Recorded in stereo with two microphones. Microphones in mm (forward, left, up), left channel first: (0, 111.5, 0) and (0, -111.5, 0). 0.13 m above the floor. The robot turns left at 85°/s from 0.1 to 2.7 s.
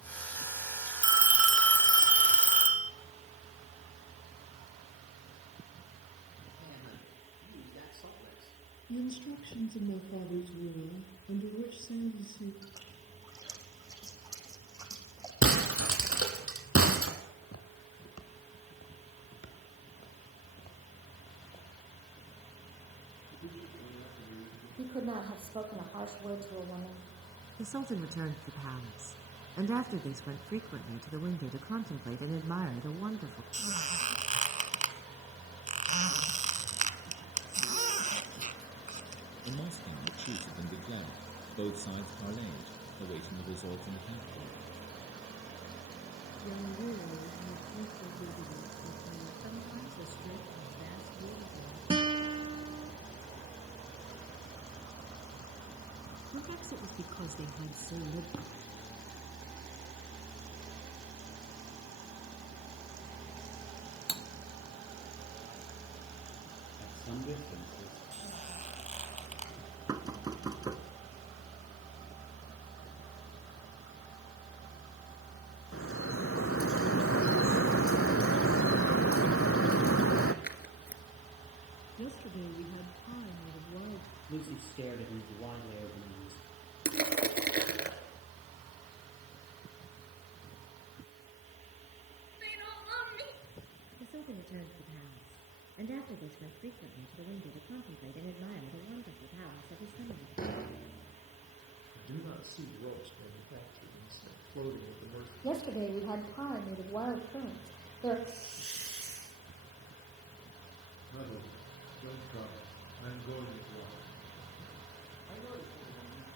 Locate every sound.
1.0 s a phone ringing: 20° right (ahead or behind), 0.7 m; by 2.9 s 30° left (ahead or behind), 0.7 m
6.6 s a man speaking: 70° right (ahead or behind), 5.5 m
8.9 s a woman speaking: 60° left (ahead or behind), 3.5 m
12.6 s a splash: 15° right (ahead or behind), 4.5 m
15.4 s breaking glass: 75° left (ahead or behind), 3 m
17.3 s footsteps: 75° left (ahead or behind), 2.5 m; by 21.7 s 35° left (ahead or behind), 5 m
23.3 s a man speaking: 70° left (ahead or behind), 9.5 m
24.8 s a woman speaking: 20° right (ahead or behind), 5.5 m
27.6 s a woman speaking: 15° right (ahead or behind), 1.2 m
33.5 s a squeak: 30° right (ahead or behind), 0.9 m
39.5 s a man speaking: 30° left (ahead or behind), 1.5 m
46.4 s a woman speaking: 40° left (ahead or behind), 1.7 m
49.4 s a woman speaking: 55° right (ahead or behind), 3 m
51.9 s a guitar: 20° right (ahead or behind), 0.9 m
56.3 s a woman speaking: 25° right (ahead or behind), 1.4 m
58.3 s tapping: 20° left (ahead or behind), 4 m
64.1 s cutlery clinking: 25° left (ahead or behind), 0.7 m
66.8 s a man speaking: 35° left (ahead or behind), 3.5 m
68.1 s a squeak: 30° left (ahead or behind), 2 m
69.9 s knocking: 15° right (ahead or behind), 0.9 m
75.7 s dripping: 75° left (ahead or behind), 1.3 m
80.4 s scissors: 45° left (ahead or behind), 1.3 m
82.0 s a woman speaking: 30° left (ahead or behind), 1.3 m
84.3 s a man speaking: 25° left (ahead or behind), 3 m
86.8 s crushing: 45° right (ahead or behind), 2.5 m
92.4 s crying: 50° right (ahead or behind), 2.5 m
94.0 s a woman speaking: 45° right (ahead or behind), 1.9 m
100.4 s dishes clattering: 40° left (ahead or behind), 3.5 m
102.0 s a man speaking: 65° right (ahead or behind), 5 m
105.4 s a woman speaking: 15° left (ahead or behind), 4.5 m
108.2 s a hiss: 70° left (ahead or behind), 5 m
111.1 s a man speaking: 55° left (ahead or behind), 5 m
115.3 s a man speaking: 10° left (ahead or behind), 7 m